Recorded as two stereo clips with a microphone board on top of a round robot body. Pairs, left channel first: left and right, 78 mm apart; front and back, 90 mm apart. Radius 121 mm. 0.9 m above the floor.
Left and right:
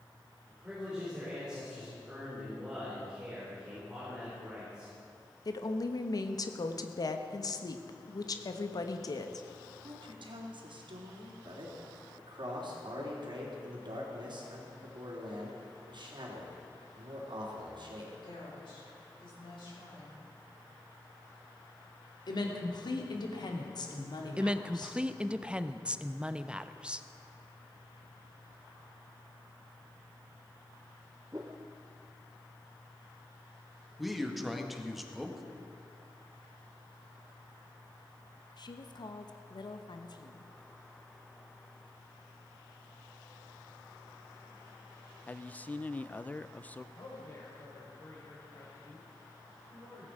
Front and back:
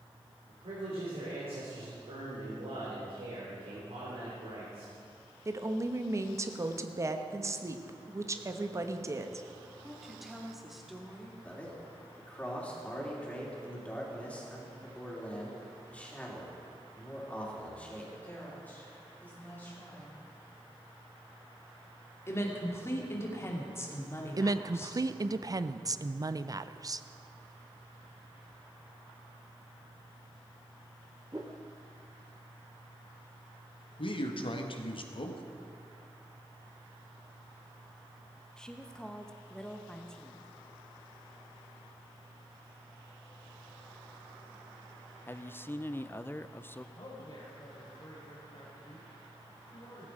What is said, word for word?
Privileges their ancestors earned in blood and care became automatic rights. It only remained to go to bed and sleep, which everybody did. Won't you tell us a story? Right. The cross, already draped in the dark mist of the borderland, was shadowed, more awful in shape. Garage is my shrine. It meant complete independence in money. It meant complete independence in money matters. We are trying to use poker. She was called Little Feinstein. Have you seen any other of so?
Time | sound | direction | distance
0.5 | a man speaking | 170° right | 4.5 m
5.5 | a woman speaking | 125° left | 1.2 m
9.8 | a woman speaking | 90° right | 2.5 m
11.4 | a man speaking | 75° right | 3.5 m
18.2 | a woman speaking | 75° left | 5.5 m
22.3 | a woman speaking | 65° left | 2.5 m
24.4 | a woman speaking | 160° right | 0.6 m
31.3 | a whoosh | 140° right | 0.6 m
34.0 | a man speaking | straight ahead | 1.8 m
38.6 | a woman speaking | 80° left | 1.2 m
45.3 | a man speaking | 40° left | 0.6 m
47.0 | a man speaking | 45° left | 4 m